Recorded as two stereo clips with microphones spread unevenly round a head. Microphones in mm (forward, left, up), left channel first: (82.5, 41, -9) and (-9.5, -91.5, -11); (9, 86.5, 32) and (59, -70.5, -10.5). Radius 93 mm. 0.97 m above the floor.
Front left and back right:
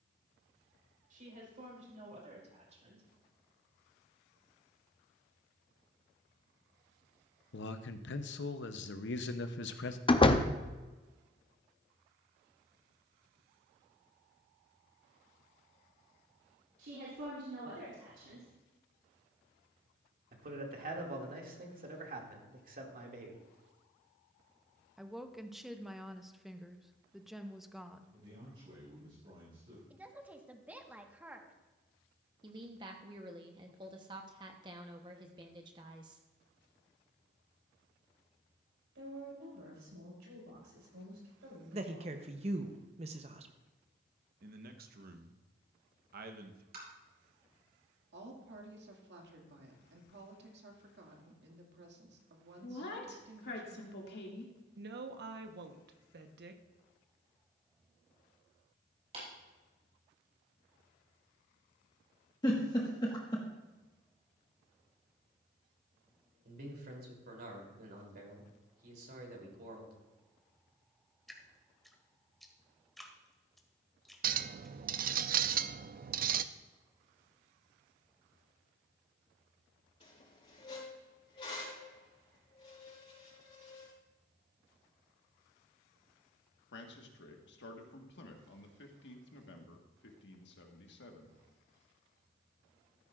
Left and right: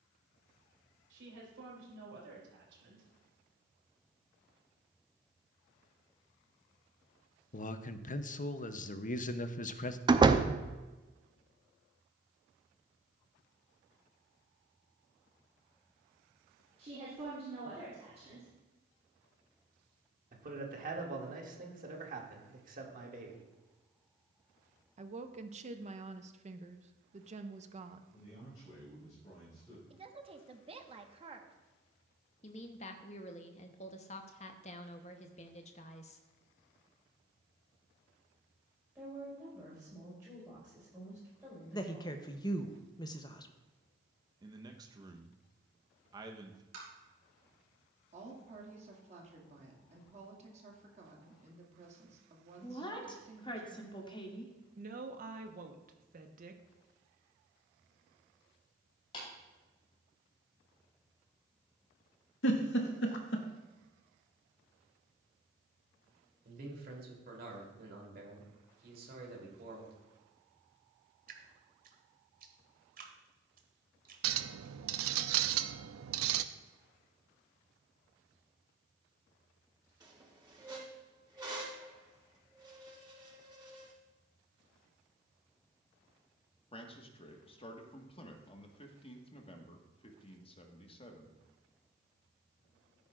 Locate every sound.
1.1 s a woman speaking: 90° right, 4 m; by 3.0 s 75° right, 5 m
7.5 s a man speaking: 60° left, 0.8 m
10.1 s a door slam: 5° right, 0.7 m
16.8 s a woman speaking: 130° right, 3 m
20.3 s a man speaking: 100° right, 2 m
25.0 s a woman speaking: 35° right, 1.0 m
28.1 s a man speaking: 175° right, 5.5 m
29.9 s a woman speaking: 50° right, 1.2 m
32.4 s a woman speaking: 165° left, 0.9 m
39.0 s a woman speaking: 150° right, 5.5 m
41.7 s a woman speaking: straight behind, 0.7 m
44.4 s a man speaking: 125° right, 0.9 m
46.7 s tapping: 100° right, 4.5 m
48.1 s a woman speaking: 120° right, 2 m
52.6 s a woman speaking: 40° left, 2 m
54.8 s a woman speaking: 110° right, 1.1 m
59.1 s a clap: 175° left, 4 m
62.4 s a giggle: 120° left, 1.3 m
66.5 s a man speaking: 100° right, 3 m
71.3 s dripping: 35° right, 1.6 m
74.2 s a clink: 95° right, 0.5 m
80.0 s a squeak: straight ahead, 5 m
86.7 s a man speaking: 50° left, 1.6 m